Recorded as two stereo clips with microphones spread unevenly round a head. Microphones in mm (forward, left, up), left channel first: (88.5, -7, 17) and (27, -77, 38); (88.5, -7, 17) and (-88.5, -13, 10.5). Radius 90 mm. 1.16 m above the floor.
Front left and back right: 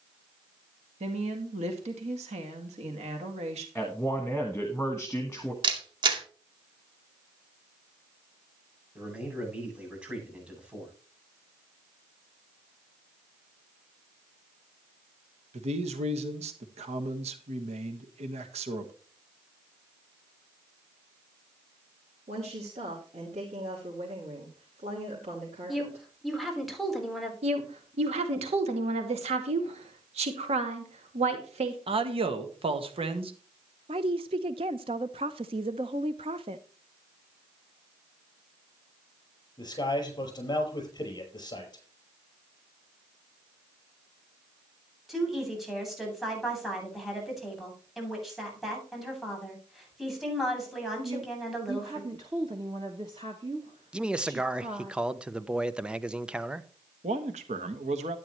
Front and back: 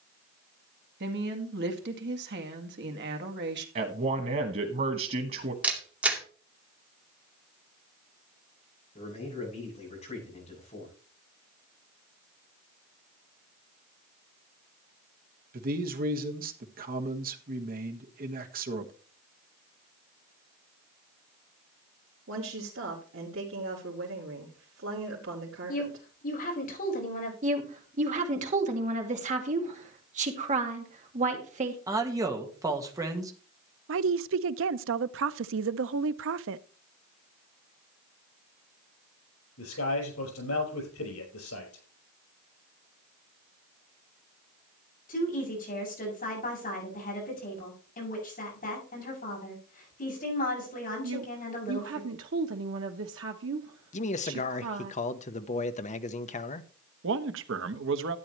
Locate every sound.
1.0 s a woman speaking: 155° right, 2 m
3.8 s a man speaking: 135° left, 1.1 m
5.6 s a camera shutter: 95° right, 2.5 m
8.9 s a man speaking: 55° right, 8.5 m
15.5 s a man speaking: 140° right, 1.5 m
22.3 s a woman speaking: 170° right, 2.5 m
25.7 s a woman speaking: 40° right, 4.5 m
27.4 s a woman speaking: 130° right, 2.5 m
31.9 s a man speaking: 105° right, 1.6 m
33.9 s a woman speaking: 175° left, 0.6 m
39.6 s a man speaking: 5° left, 5.5 m
45.1 s a woman speaking: 45° right, 8 m
51.0 s a woman speaking: 165° left, 0.9 m
53.9 s a man speaking: 45° right, 0.9 m
57.0 s a man speaking: 160° right, 1.1 m